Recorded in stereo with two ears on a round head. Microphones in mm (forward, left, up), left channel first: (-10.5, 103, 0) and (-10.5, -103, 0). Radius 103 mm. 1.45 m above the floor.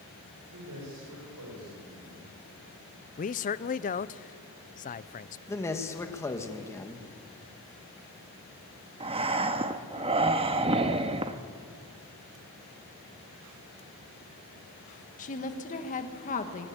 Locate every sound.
0.5 s a man speaking: 85° right, 6 m
3.2 s a man speaking: 35° left (ahead or behind), 0.6 m
5.5 s a man speaking: 10° left (ahead or behind), 1.8 m
9.0 s breathing: 25° right (ahead or behind), 0.9 m
15.2 s a woman speaking: 35° left (ahead or behind), 1.8 m